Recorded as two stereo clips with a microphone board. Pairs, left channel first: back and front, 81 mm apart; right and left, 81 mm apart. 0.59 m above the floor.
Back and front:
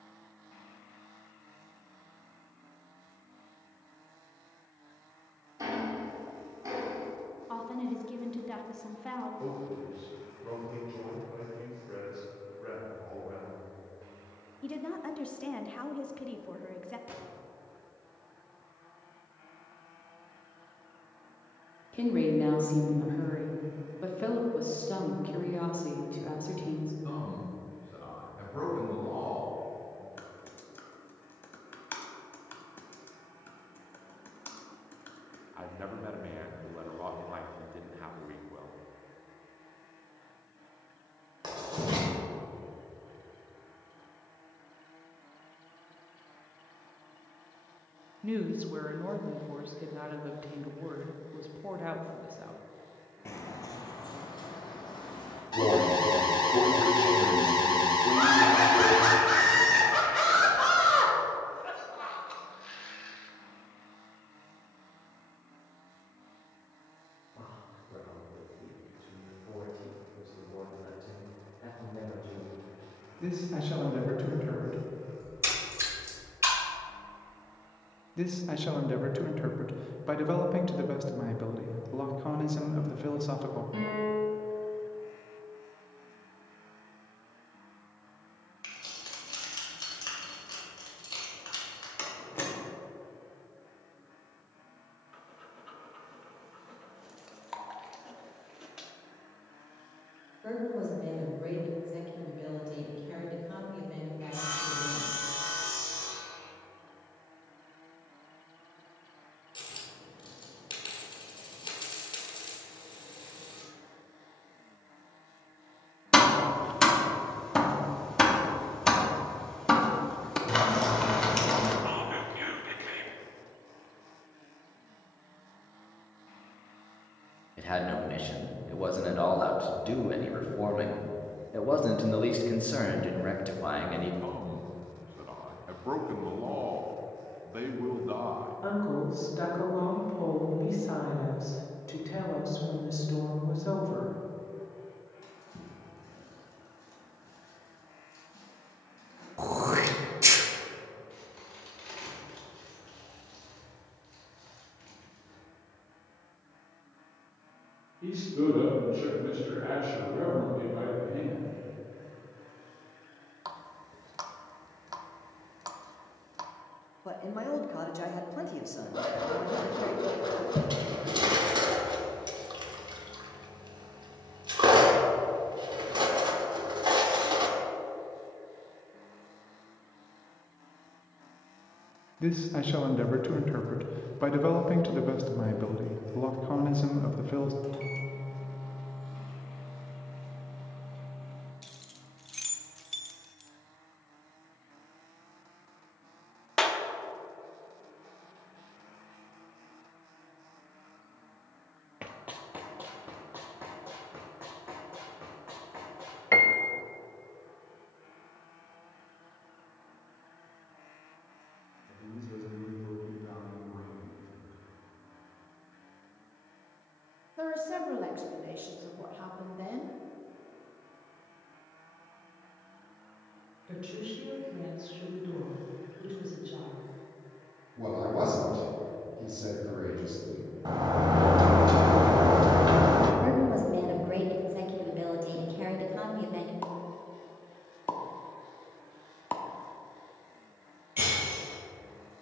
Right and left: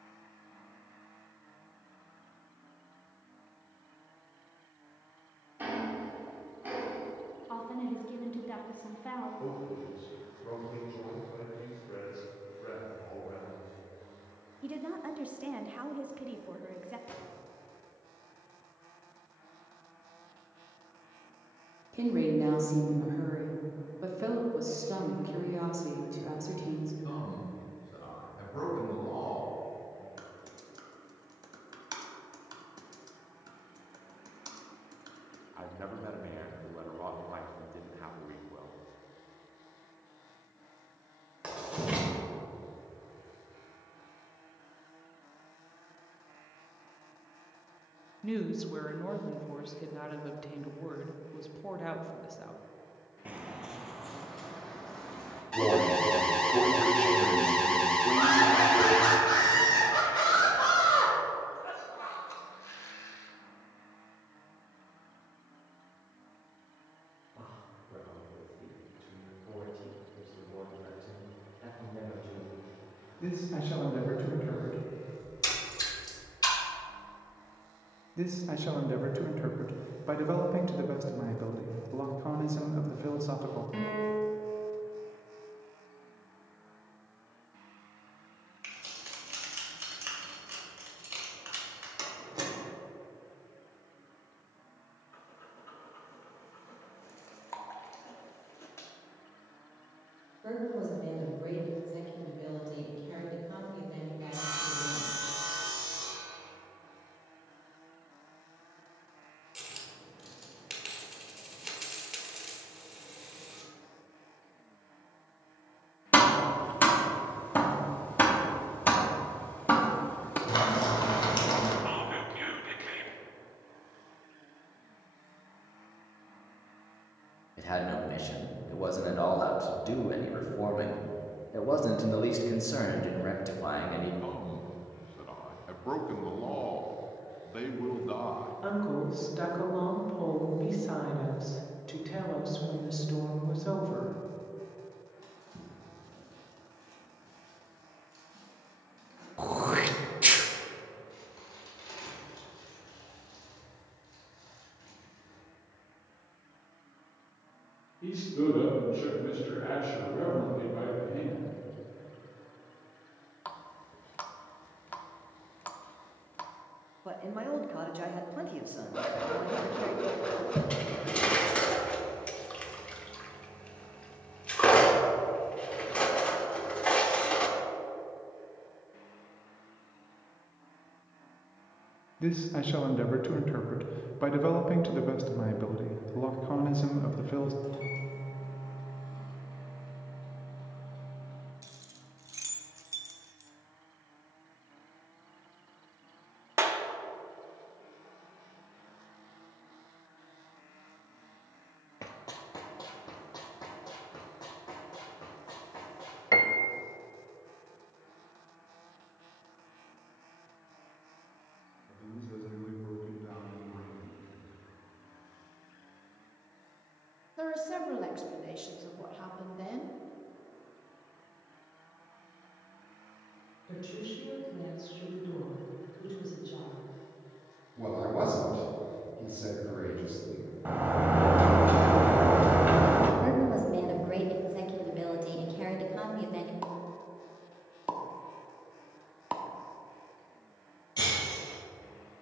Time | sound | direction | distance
5.6 | ticking | 30° left | 1.7 m
7.5 | a woman speaking | 110° right | 0.8 m
9.4 | a man speaking | 80° right | 2 m
14.6 | a woman speaking | 130° left | 0.6 m
17.1 | a gunshot | 40° right | 1.3 m
21.9 | a woman speaking | 120° left | 1.1 m
27.0 | a man speaking | 115° right | 3 m
30.2 | typing on a keyboard | 115° left | 0.9 m
35.5 | a man speaking | 55° left | 0.8 m
41.4 | writing | 20° left | 2 m
48.2 | a woman speaking | 5° right | 0.6 m
53.2 | footsteps | 150° left | 0.7 m
55.5 | an alarm | 165° right | 0.8 m
58.1 | laughter | 95° right | 3 m
61.5 | a cough | 110° right | 1.4 m
67.3 | a man speaking | 160° left | 2 m
73.2 | a man speaking | 70° right | 1.2 m
75.2 | a splash | 55° right | 1.4 m
78.2 | a man speaking | 95° left | 0.8 m
83.7 | a piano | straight ahead | 2.5 m
88.6 | keys jangling | 150° left | 1.8 m
92.0 | a door slam | 120° left | 1.3 m
95.1 | breathing | 75° right | 1.0 m
100.4 | a woman speaking | 75° left | 3 m
104.2 | sawing | 120° left | 2.5 m
109.5 | a dropped coin | 175° left | 2.0 m
116.1 | tapping | 110° right | 0.8 m
120.5 | frying | 100° right | 1.2 m
121.8 | whispering | 40° left | 0.6 m
127.6 | a man speaking | 115° right | 0.9 m
134.2 | a man speaking | 25° right | 0.7 m
138.6 | a woman speaking | 170° right | 1.4 m
145.2 | a drawer | 130° left | 2.5 m
149.4 | throat clearing | 30° left | 0.6 m
151.1 | a crack | 105° right | 2.5 m
158.0 | a man speaking | 45° right | 2.5 m
163.4 | a running tap | 25° right | 0.5 m
167.1 | a man speaking | 150° left | 0.7 m
168.9 | scissors | 165° right | 1.1 m
170.7 | cutlery clinking | 15° right | 0.7 m
182.2 | a man speaking | 135° right | 0.6 m
187.6 | a microwave | 95° right | 1.0 m
191.6 | keys jangling | 95° left | 0.7 m
196.6 | a clap | 100° left | 0.7 m
202.0 | running footsteps | 70° right | 0.8 m
206.3 | a piano | 125° right | 0.6 m
211.9 | a man speaking | 155° right | 1.4 m
217.4 | a woman speaking | 20° left | 0.9 m
223.7 | a woman speaking | 75° right | 2.5 m
227.8 | a man speaking | 25° left | 2.5 m
230.7 | a sliding door | 25° left | 0.8 m
233.2 | a woman speaking | 35° left | 1.1 m
236.6 | a pop | 145° left | 0.7 m
241.0 | breaking glass | 60° right | 2.0 m